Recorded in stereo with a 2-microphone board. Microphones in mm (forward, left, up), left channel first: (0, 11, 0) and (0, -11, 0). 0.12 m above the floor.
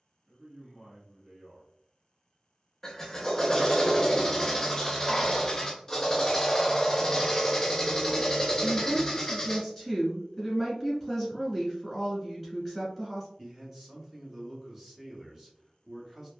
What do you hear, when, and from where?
0.3 s a man speaking: 5° right (ahead or behind), 1.3 m
2.8 s a drill: 15° left (ahead or behind), 0.6 m
8.6 s a woman speaking: 10° left (ahead or behind), 1.1 m
13.4 s a man speaking: 20° right (ahead or behind), 1.1 m